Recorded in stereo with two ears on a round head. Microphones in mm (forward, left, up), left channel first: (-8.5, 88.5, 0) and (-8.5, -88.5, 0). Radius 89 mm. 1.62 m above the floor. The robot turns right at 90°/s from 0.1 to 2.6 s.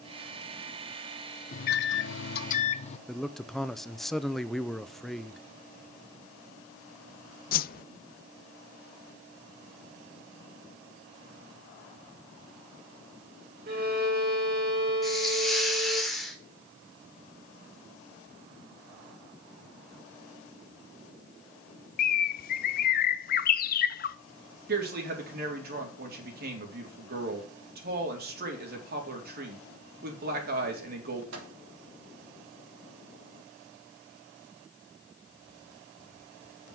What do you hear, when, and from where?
1.5 s a microwave: 45° left, 0.9 m; by 3.0 s 140° left, 0.9 m
3.1 s a man speaking: centre (ahead or behind), 0.8 m
7.5 s a whoosh: 45° left (ahead or behind), 0.5 m
13.7 s a violin: 50° right (ahead or behind), 3 m
15.0 s a hiss: centre (ahead or behind), 2.5 m
22.0 s a bird: 45° left (ahead or behind), 0.6 m
24.7 s a man speaking: 55° right (ahead or behind), 4 m
31.3 s a microwave: 65° right (ahead or behind), 3.5 m